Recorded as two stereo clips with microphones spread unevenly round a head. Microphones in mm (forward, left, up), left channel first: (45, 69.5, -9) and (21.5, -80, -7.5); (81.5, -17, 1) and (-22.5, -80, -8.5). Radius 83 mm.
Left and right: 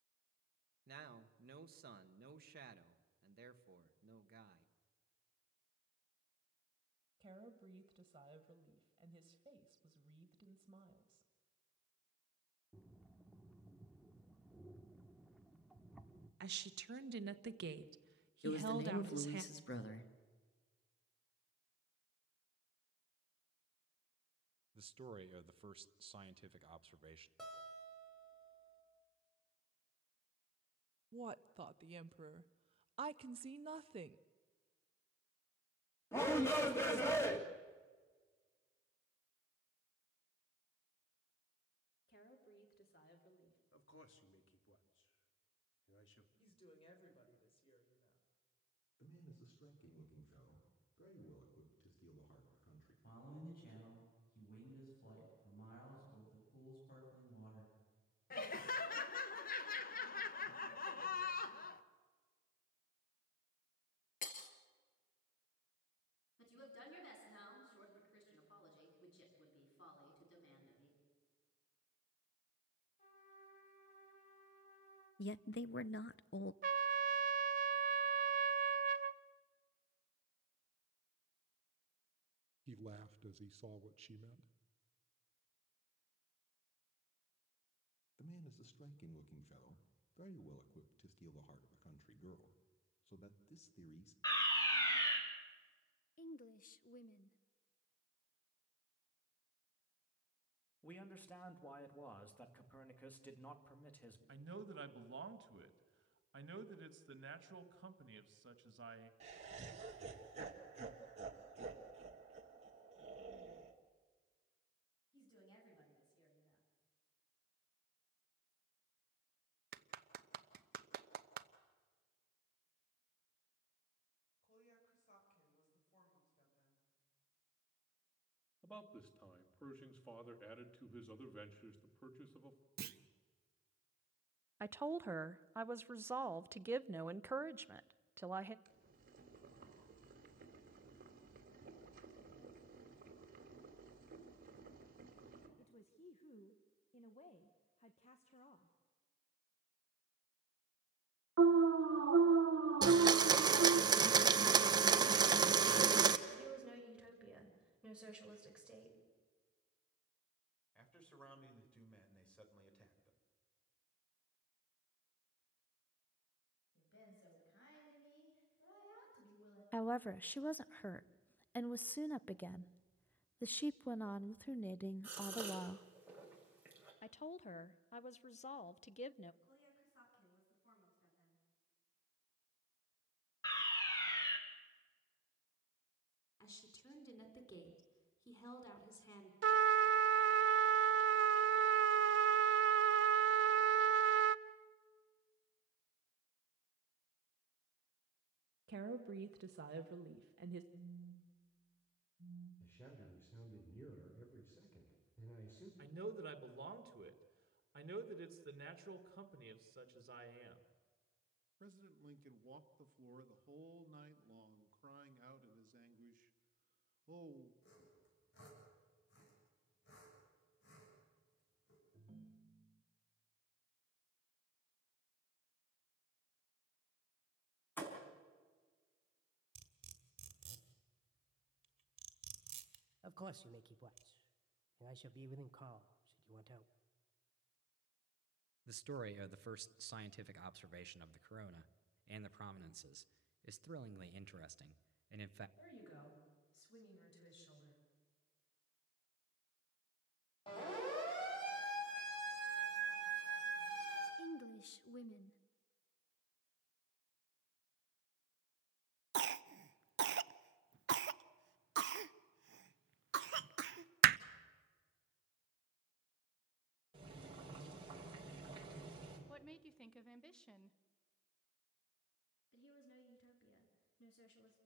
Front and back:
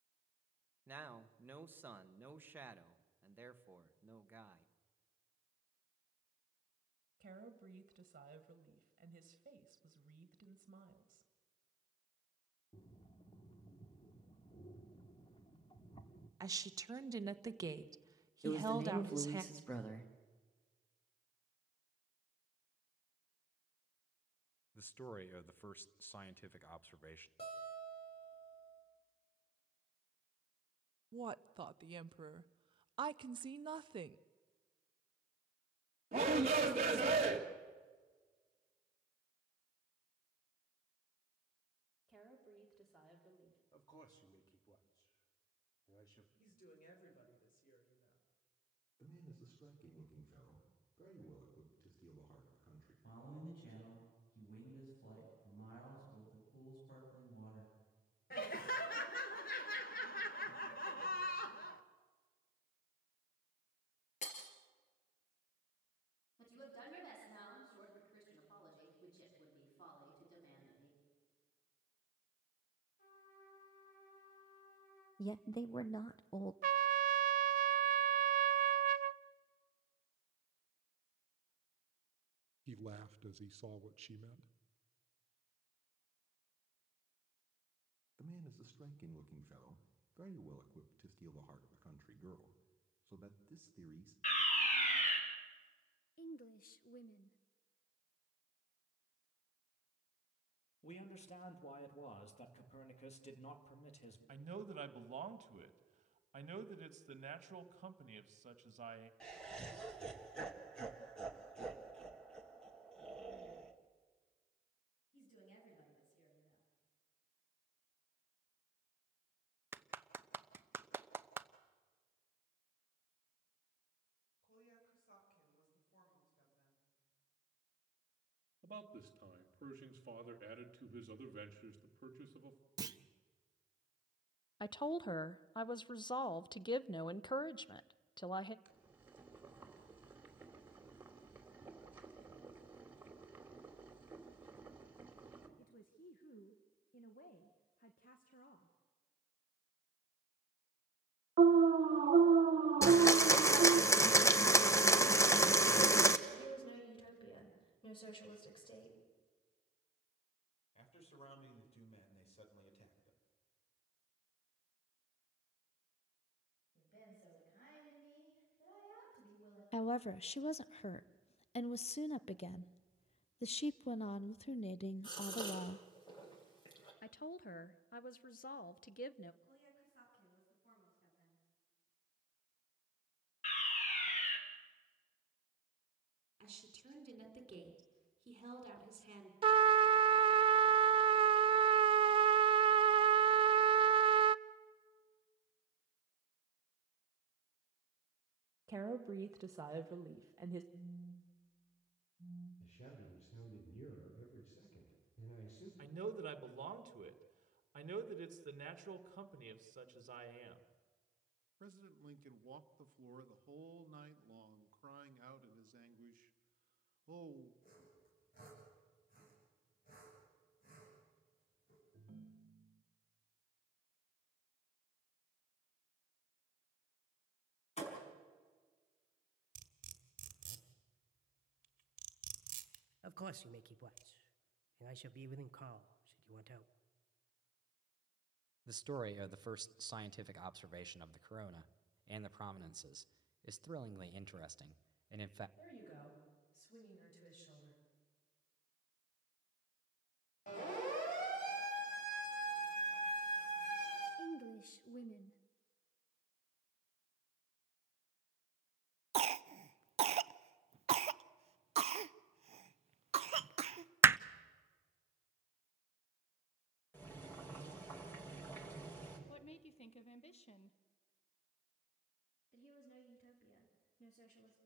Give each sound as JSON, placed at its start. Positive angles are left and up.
{"t": 0.9, "sound": "a man speaking", "azimuth_deg": -75, "distance_m": 1.3}
{"t": 7.2, "sound": "a woman speaking", "azimuth_deg": -165, "distance_m": 1.7}
{"t": 12.7, "sound": "breathing", "azimuth_deg": -5, "distance_m": 1.3}
{"t": 16.4, "sound": "a woman speaking", "azimuth_deg": -85, "distance_m": 1.2}
{"t": 18.4, "sound": "a man speaking", "azimuth_deg": 115, "distance_m": 1.6}
{"t": 24.8, "sound": "a man speaking", "azimuth_deg": -45, "distance_m": 1.0}
{"t": 27.4, "sound": "a guitar", "azimuth_deg": -5, "distance_m": 5.0}
{"t": 31.1, "sound": "a woman speaking", "azimuth_deg": -140, "distance_m": 0.5}
{"t": 36.1, "sound": "a shout", "azimuth_deg": 155, "distance_m": 2.0}
{"t": 42.1, "sound": "a woman speaking", "azimuth_deg": 120, "distance_m": 3.5}
{"t": 43.7, "sound": "a man speaking", "azimuth_deg": 100, "distance_m": 2.5}
{"t": 46.4, "sound": "a woman speaking", "azimuth_deg": 30, "distance_m": 4.0}
{"t": 49.0, "sound": "a man speaking", "azimuth_deg": 105, "distance_m": 3.0}
{"t": 53.0, "sound": "a man speaking", "azimuth_deg": 55, "distance_m": 8.0}
{"t": 58.3, "sound": "laughter", "azimuth_deg": 55, "distance_m": 1.3}
{"t": 64.2, "sound": "breaking glass", "azimuth_deg": 55, "distance_m": 2.5}
{"t": 66.4, "sound": "a woman speaking", "azimuth_deg": 100, "distance_m": 8.5}
{"t": 73.0, "sound": "a trumpet", "azimuth_deg": 40, "distance_m": 5.5}
{"t": 75.2, "sound": "a woman speaking", "azimuth_deg": 100, "distance_m": 0.5}
{"t": 76.6, "sound": "a trumpet", "azimuth_deg": -145, "distance_m": 0.5}
{"t": 82.7, "sound": "a man speaking", "azimuth_deg": -145, "distance_m": 0.7}
{"t": 88.2, "sound": "a man speaking", "azimuth_deg": 135, "distance_m": 1.3}
{"t": 94.2, "sound": "a fire alarm", "azimuth_deg": 15, "distance_m": 4.0}
{"t": 96.2, "sound": "a woman speaking", "azimuth_deg": 50, "distance_m": 0.9}
{"t": 100.8, "sound": "a man speaking", "azimuth_deg": 0, "distance_m": 2.5}
{"t": 104.3, "sound": "a man speaking", "azimuth_deg": -125, "distance_m": 1.6}
{"t": 109.2, "sound": "laughter", "azimuth_deg": -55, "distance_m": 2.0}
{"t": 115.1, "sound": "a woman speaking", "azimuth_deg": 20, "distance_m": 10.0}
{"t": 119.7, "sound": "a clap", "azimuth_deg": -75, "distance_m": 1.0}
{"t": 124.4, "sound": "a woman speaking", "azimuth_deg": 40, "distance_m": 7.0}
{"t": 128.6, "sound": "a man speaking", "azimuth_deg": 165, "distance_m": 1.6}
{"t": 132.8, "sound": "a clunk", "azimuth_deg": -90, "distance_m": 0.8}
{"t": 134.6, "sound": "a woman speaking", "azimuth_deg": -25, "distance_m": 0.8}
{"t": 138.7, "sound": "boiling", "azimuth_deg": -75, "distance_m": 3.0}
{"t": 145.6, "sound": "a woman speaking", "azimuth_deg": 35, "distance_m": 1.2}
{"t": 151.4, "sound": "an alarm", "azimuth_deg": -125, "distance_m": 0.9}
{"t": 152.8, "sound": "a blender", "azimuth_deg": -35, "distance_m": 1.0}
{"t": 156.3, "sound": "a woman speaking", "azimuth_deg": -15, "distance_m": 6.5}
{"t": 160.8, "sound": "a man speaking", "azimuth_deg": 0, "distance_m": 4.5}
{"t": 166.8, "sound": "a woman speaking", "azimuth_deg": 75, "distance_m": 6.5}
{"t": 169.7, "sound": "a woman speaking", "azimuth_deg": 5, "distance_m": 0.6}
{"t": 175.0, "sound": "a gasp", "azimuth_deg": -20, "distance_m": 7.5}
{"t": 177.0, "sound": "a woman speaking", "azimuth_deg": 35, "distance_m": 0.7}
{"t": 179.4, "sound": "a woman speaking", "azimuth_deg": 75, "distance_m": 10.0}
{"t": 183.4, "sound": "a fire alarm", "azimuth_deg": 15, "distance_m": 2.5}
{"t": 186.4, "sound": "a woman speaking", "azimuth_deg": 150, "distance_m": 3.5}
{"t": 189.4, "sound": "a trumpet", "azimuth_deg": -100, "distance_m": 0.6}
{"t": 198.7, "sound": "a woman speaking", "azimuth_deg": -85, "distance_m": 1.2}
{"t": 200.7, "sound": "a phone buzzing", "azimuth_deg": -55, "distance_m": 3.0}
{"t": 202.6, "sound": "a man speaking", "azimuth_deg": 5, "distance_m": 4.0}
{"t": 205.8, "sound": "a man speaking", "azimuth_deg": -140, "distance_m": 1.4}
{"t": 211.6, "sound": "a man speaking", "azimuth_deg": -145, "distance_m": 1.1}
{"t": 217.6, "sound": "sawing", "azimuth_deg": 75, "distance_m": 8.0}
{"t": 221.9, "sound": "a ringtone", "azimuth_deg": -155, "distance_m": 1.3}
{"t": 227.8, "sound": "a thud", "azimuth_deg": 5, "distance_m": 5.0}
{"t": 229.6, "sound": "cutlery clinking", "azimuth_deg": -155, "distance_m": 1.6}
{"t": 233.0, "sound": "a man speaking", "azimuth_deg": -165, "distance_m": 0.7}
{"t": 238.7, "sound": "a man speaking", "azimuth_deg": -100, "distance_m": 0.8}
{"t": 245.6, "sound": "a woman speaking", "azimuth_deg": 80, "distance_m": 7.0}
{"t": 250.5, "sound": "a siren", "azimuth_deg": 25, "distance_m": 9.5}
{"t": 254.2, "sound": "a woman speaking", "azimuth_deg": 80, "distance_m": 1.0}
{"t": 259.1, "sound": "a cough", "azimuth_deg": -120, "distance_m": 0.6}
{"t": 264.0, "sound": "hammering", "azimuth_deg": -80, "distance_m": 0.5}
{"t": 266.9, "sound": "boiling", "azimuth_deg": -40, "distance_m": 6.0}
{"t": 269.3, "sound": "a woman speaking", "azimuth_deg": -5, "distance_m": 1.2}
{"t": 272.5, "sound": "a woman speaking", "azimuth_deg": 85, "distance_m": 3.0}